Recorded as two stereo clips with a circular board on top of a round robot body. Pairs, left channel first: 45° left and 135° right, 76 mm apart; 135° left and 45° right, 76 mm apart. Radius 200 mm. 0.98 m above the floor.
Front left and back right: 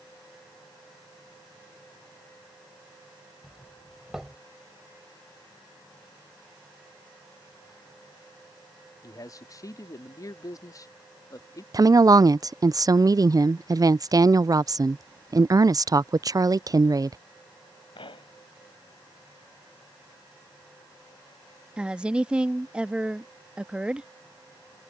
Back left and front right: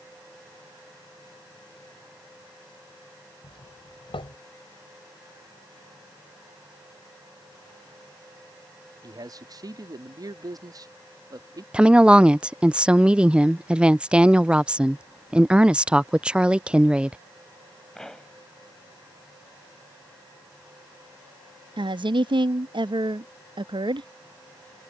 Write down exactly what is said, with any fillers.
He has succeeded in the beer business of... Coming along it, and so meeting him, advanced Daniel Robson, in earnest talk with Charlie Kinraid. Has anything ever occurred?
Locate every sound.
3.4 s a doorbell: 140° left
9.0 s a man speaking: 5° right
11.7 s a woman speaking: 120° right
17.9 s a pop: 50° left
21.8 s a woman speaking: 60° right